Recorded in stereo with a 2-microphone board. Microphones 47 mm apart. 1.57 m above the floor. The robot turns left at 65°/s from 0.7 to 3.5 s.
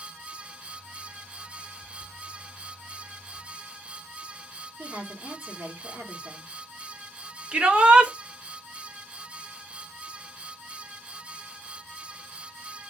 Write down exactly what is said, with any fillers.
He has an answer ready for everything. Get off!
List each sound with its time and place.
4.8 s a woman speaking: 40° right (ahead or behind), 1.5 m
7.5 s a shout: 20° right (ahead or behind), 1.0 m